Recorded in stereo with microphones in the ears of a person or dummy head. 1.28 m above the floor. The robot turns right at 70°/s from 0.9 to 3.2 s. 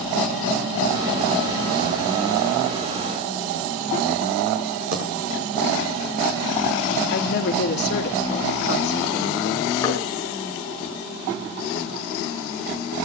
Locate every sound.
4.9 s a dropped coin: 50° right (ahead or behind), 8.5 m
7.1 s a woman speaking: 65° left (ahead or behind), 3.5 m
9.8 s knocking: 25° left (ahead or behind), 7 m